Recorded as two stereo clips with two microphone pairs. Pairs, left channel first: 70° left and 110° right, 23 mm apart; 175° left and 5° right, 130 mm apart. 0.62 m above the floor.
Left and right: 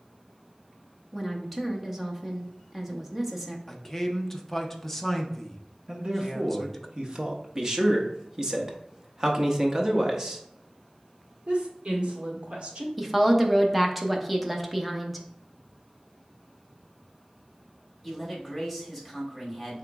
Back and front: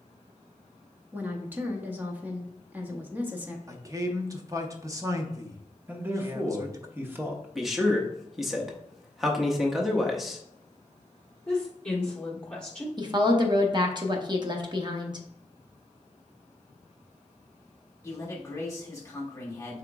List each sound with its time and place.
1.1 s a woman speaking: 55° right, 0.7 m
3.7 s a man speaking: straight ahead, 0.6 m
5.9 s a man speaking: 75° right, 0.8 m
7.5 s a man speaking: 90° right, 0.7 m
11.5 s a woman speaking: 105° right, 1.4 m
13.0 s a woman speaking: 35° right, 0.7 m
18.0 s a man speaking: 175° left, 1.2 m